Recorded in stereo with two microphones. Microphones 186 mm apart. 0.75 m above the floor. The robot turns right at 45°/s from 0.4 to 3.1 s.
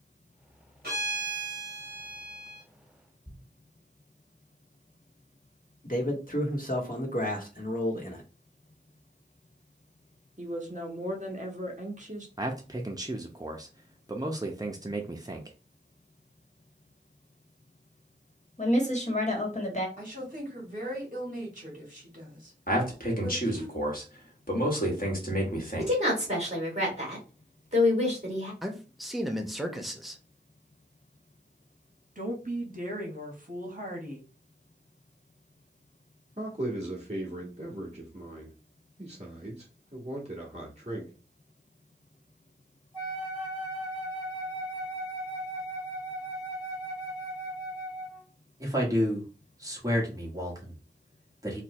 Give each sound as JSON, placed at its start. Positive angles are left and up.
{"t": 0.8, "sound": "a violin", "azimuth_deg": -125, "distance_m": 1.9}
{"t": 3.3, "sound": "a thud", "side_deg": 25, "distance_m": 0.6}
{"t": 5.8, "sound": "a man speaking", "side_deg": 50, "distance_m": 1.1}
{"t": 10.4, "sound": "a woman speaking", "side_deg": -45, "distance_m": 1.0}
{"t": 12.4, "sound": "a man speaking", "side_deg": -20, "distance_m": 0.5}
{"t": 18.6, "sound": "a woman speaking", "side_deg": 40, "distance_m": 1.3}
{"t": 20.0, "sound": "a woman speaking", "side_deg": -45, "distance_m": 2.0}
{"t": 22.7, "sound": "a man speaking", "side_deg": 50, "distance_m": 1.4}
{"t": 25.8, "sound": "a woman speaking", "side_deg": -35, "distance_m": 2.0}
{"t": 28.6, "sound": "a man speaking", "side_deg": 0, "distance_m": 0.6}
{"t": 32.1, "sound": "a woman speaking", "side_deg": -45, "distance_m": 1.1}
{"t": 36.4, "sound": "a man speaking", "side_deg": -35, "distance_m": 1.3}
{"t": 42.9, "sound": "a flute", "side_deg": -20, "distance_m": 2.0}
{"t": 48.6, "sound": "a man speaking", "side_deg": -20, "distance_m": 1.4}